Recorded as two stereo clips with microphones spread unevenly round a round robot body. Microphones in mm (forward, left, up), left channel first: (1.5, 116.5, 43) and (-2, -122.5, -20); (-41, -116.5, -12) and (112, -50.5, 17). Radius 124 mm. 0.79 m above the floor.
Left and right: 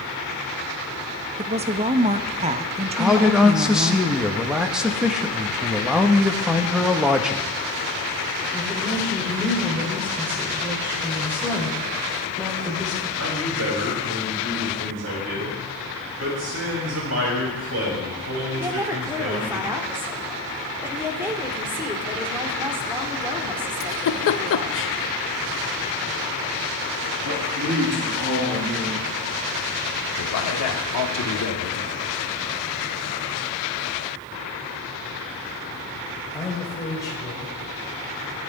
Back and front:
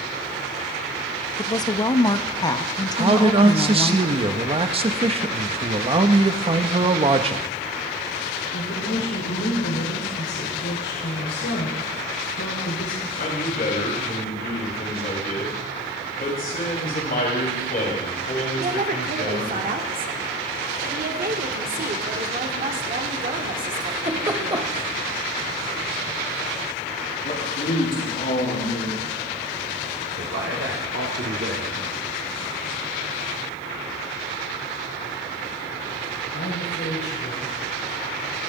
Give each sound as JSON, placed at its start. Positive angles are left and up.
{"t": 1.4, "sound": "a woman speaking", "azimuth_deg": -115, "distance_m": 0.7}
{"t": 3.0, "sound": "a man speaking", "azimuth_deg": -25, "distance_m": 1.0}
{"t": 8.5, "sound": "a woman speaking", "azimuth_deg": -170, "distance_m": 2.5}
{"t": 13.2, "sound": "a man speaking", "azimuth_deg": -125, "distance_m": 6.0}
{"t": 18.6, "sound": "a woman speaking", "azimuth_deg": -15, "distance_m": 1.7}
{"t": 23.8, "sound": "a giggle", "azimuth_deg": 85, "distance_m": 0.8}
{"t": 27.2, "sound": "a man speaking", "azimuth_deg": -125, "distance_m": 7.5}
{"t": 30.2, "sound": "a man speaking", "azimuth_deg": 65, "distance_m": 1.9}
{"t": 36.3, "sound": "a man speaking", "azimuth_deg": 170, "distance_m": 3.5}